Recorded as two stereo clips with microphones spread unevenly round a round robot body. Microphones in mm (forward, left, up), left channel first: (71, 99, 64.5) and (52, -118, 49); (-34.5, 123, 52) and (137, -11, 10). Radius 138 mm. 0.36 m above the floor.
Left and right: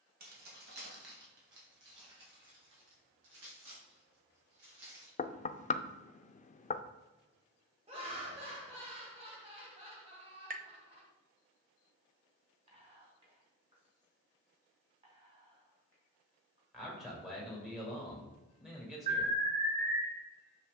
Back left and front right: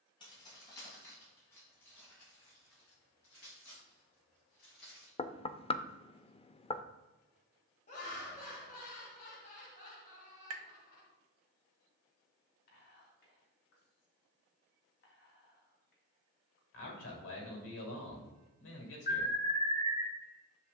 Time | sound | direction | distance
0.2 | keys jangling | 140° right | 2.0 m
5.2 | knocking | 80° left | 0.6 m
7.9 | laughter | 155° right | 2.0 m
10.5 | tapping | 40° right | 0.8 m
12.7 | whispering | 160° right | 2.5 m
16.7 | a man speaking | straight behind | 2.5 m
19.1 | an alarm | 155° right | 2.5 m